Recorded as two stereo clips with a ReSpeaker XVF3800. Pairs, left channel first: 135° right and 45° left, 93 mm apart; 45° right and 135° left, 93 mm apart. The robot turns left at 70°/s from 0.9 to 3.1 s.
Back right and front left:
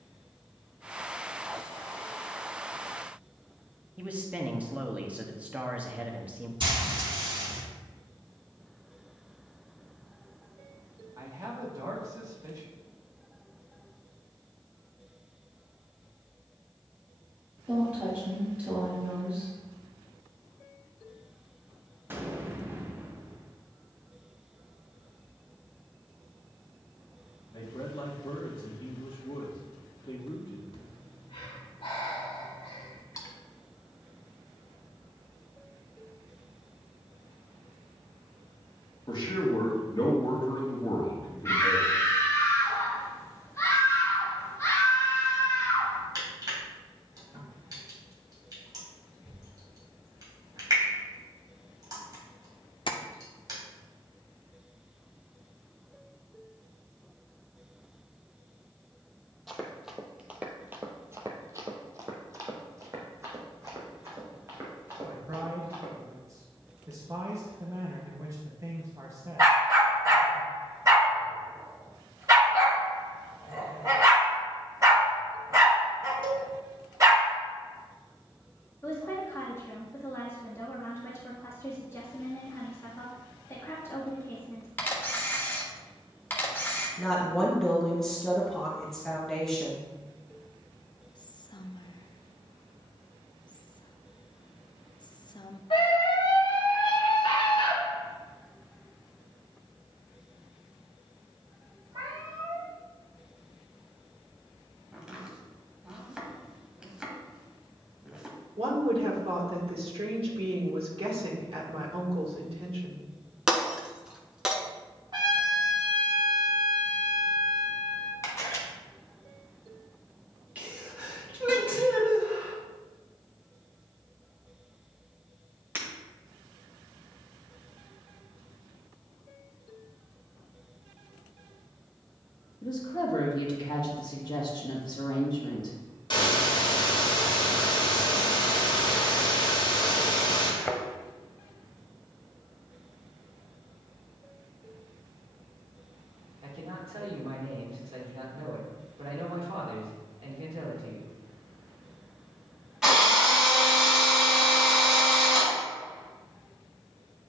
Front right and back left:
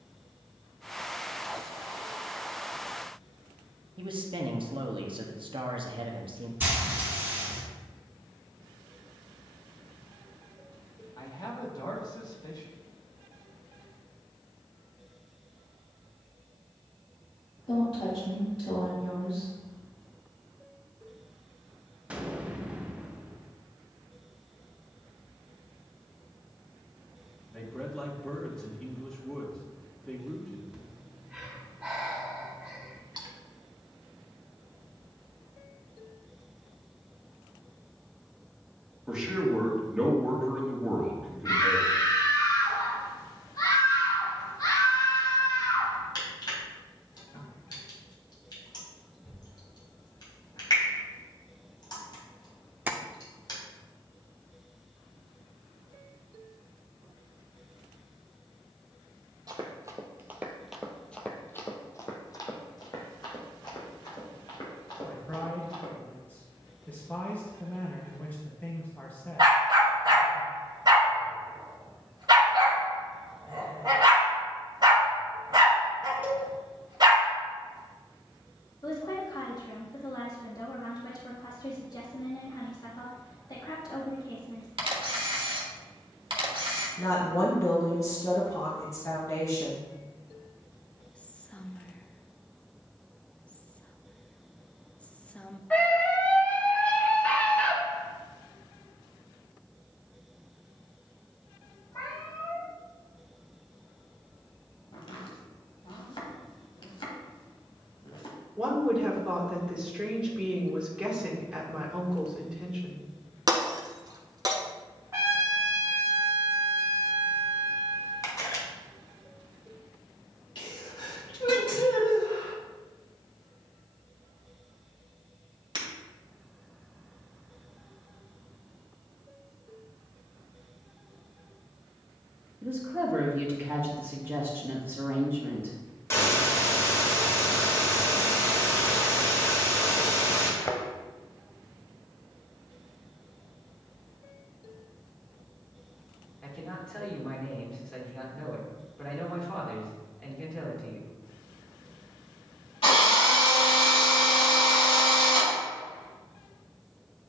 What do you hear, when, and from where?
4.0 s a man speaking: 120° left, 0.8 m
6.6 s frying: 70° left, 1.8 m
11.2 s a man speaking: 5° right, 1.5 m
17.7 s a woman speaking: 30° right, 2.5 m
22.1 s an explosion: 75° left, 0.7 m
27.5 s a man speaking: 130° right, 1.7 m
30.7 s breathing: 145° right, 2 m
33.1 s a splash: 170° left, 1.2 m
39.1 s a man speaking: 145° right, 1.6 m
41.5 s a scream: 80° right, 1.4 m
46.1 s crushing: 5° right, 2.5 m
52.9 s tapping: 155° right, 0.6 m
59.5 s running footsteps: 135° left, 1.1 m; by 65.9 s 15° right, 3.5 m
65.0 s a man speaking: 15° left, 0.8 m
69.4 s a dog barking: 100° left, 2 m
76.2 s a cowbell: 65° left, 1.4 m
78.8 s a woman speaking: 75° right, 1.7 m
84.8 s a camera shutter: 155° left, 1.2 m
87.0 s a woman speaking: 55° right, 0.9 m
91.2 s whispering: 115° right, 0.5 m
95.7 s a scream: 115° right, 1.5 m
101.9 s a cat meowing: 5° left, 2.5 m
104.9 s chopping: 35° right, 1.2 m
108.6 s a woman speaking: 55° left, 1.9 m
113.5 s breaking glass: 125° left, 1.0 m
115.1 s a trumpet: 80° left, 1.4 m
118.2 s a camera shutter: 85° right, 1.1 m
120.5 s a sneeze: 30° right, 2.5 m
125.8 s breaking glass: 110° left, 1.4 m
132.6 s a woman speaking: 160° right, 1.4 m
136.1 s a hiss: 105° right, 1.9 m
140.6 s a thud: 75° right, 0.7 m
146.4 s a man speaking: 35° left, 2 m
152.8 s a drill: 40° right, 2.5 m